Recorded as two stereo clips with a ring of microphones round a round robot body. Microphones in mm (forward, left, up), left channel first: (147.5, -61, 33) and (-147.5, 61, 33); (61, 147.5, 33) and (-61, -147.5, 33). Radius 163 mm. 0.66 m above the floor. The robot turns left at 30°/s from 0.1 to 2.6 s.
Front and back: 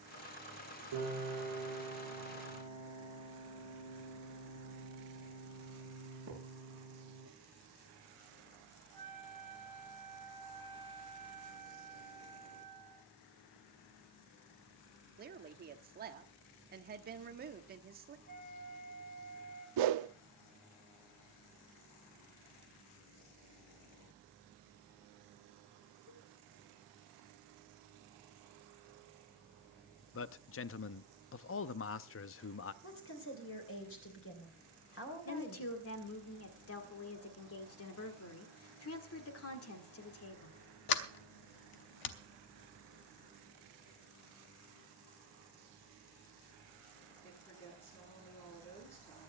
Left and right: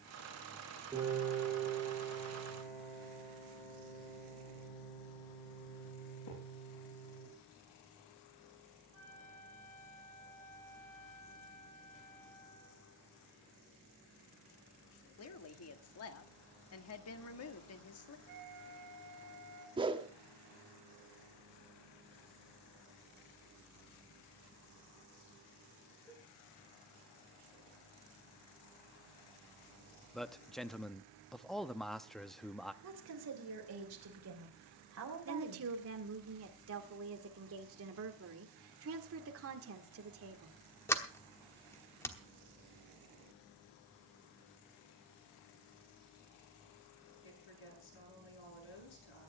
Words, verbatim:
Clearly he had slept and had been removed in his sleep. But, gentlemen, of all the masters whom I... Let's consider your age to begin with. How old are you? And the two of them, moving as stealthily as if engaged in a burglary, transferred the contents to the table. It forgets not only all those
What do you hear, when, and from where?
0.9 s a piano: 170° left, 10 m; by 7.3 s 120° left, 10 m
6.3 s a thud: 100° left, 10 m
8.9 s a flute: 85° left, 8 m
15.2 s a woman speaking: 100° left, 1.4 m
18.3 s a flute: 90° right, 2.5 m
19.8 s a whoosh: 175° left, 0.8 m
26.1 s a cowbell: 15° right, 8 m
30.1 s a man speaking: 20° right, 0.6 m
32.8 s a woman speaking: 75° right, 3 m
35.2 s a woman speaking: 65° right, 1.7 m
40.9 s a sliding door: 15° right, 1.1 m
47.2 s a woman speaking: 60° left, 9.5 m